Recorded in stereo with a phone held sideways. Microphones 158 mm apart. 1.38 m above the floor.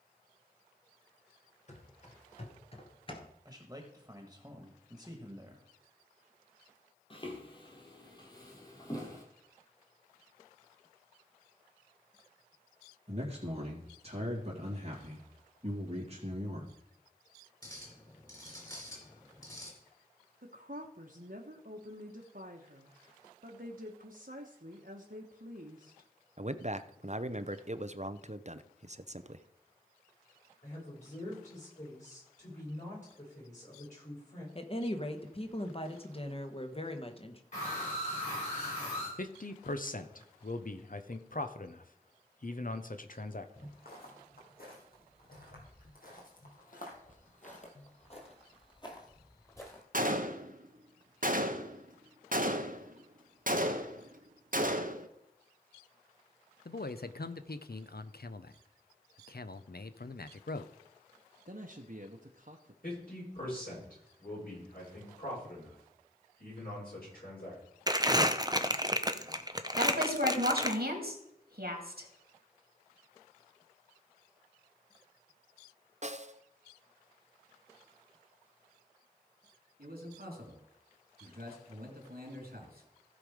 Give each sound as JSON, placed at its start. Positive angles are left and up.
{"t": 1.7, "sound": "running footsteps", "side_deg": 45, "distance_m": 2.0}
{"t": 3.5, "sound": "a man speaking", "side_deg": -20, "distance_m": 1.3}
{"t": 7.1, "sound": "footsteps", "side_deg": 35, "distance_m": 2.0}
{"t": 13.1, "sound": "a man speaking", "side_deg": -40, "distance_m": 2.5}
{"t": 17.6, "sound": "a clink", "side_deg": 20, "distance_m": 3.0}
{"t": 20.4, "sound": "a woman speaking", "side_deg": -70, "distance_m": 1.0}
{"t": 26.4, "sound": "a man speaking", "side_deg": -45, "distance_m": 0.5}
{"t": 30.6, "sound": "a woman speaking", "side_deg": 50, "distance_m": 6.0}
{"t": 34.5, "sound": "a woman speaking", "side_deg": 35, "distance_m": 1.2}
{"t": 37.5, "sound": "a scream", "side_deg": 50, "distance_m": 6.0}
{"t": 39.2, "sound": "a man speaking", "side_deg": 60, "distance_m": 0.8}
{"t": 43.6, "sound": "footsteps", "side_deg": 75, "distance_m": 5.0}
{"t": 49.9, "sound": "a gunshot", "side_deg": -60, "distance_m": 0.8}
{"t": 56.6, "sound": "a man speaking", "side_deg": 75, "distance_m": 0.6}
{"t": 61.5, "sound": "a man speaking", "side_deg": -60, "distance_m": 0.9}
{"t": 62.8, "sound": "a man speaking", "side_deg": 65, "distance_m": 6.5}
{"t": 67.9, "sound": "crumpling", "side_deg": -25, "distance_m": 0.6}
{"t": 69.8, "sound": "a woman speaking", "side_deg": -75, "distance_m": 2.5}
{"t": 76.0, "sound": "a snare drum", "side_deg": -45, "distance_m": 0.5}
{"t": 79.8, "sound": "a man speaking", "side_deg": -70, "distance_m": 3.0}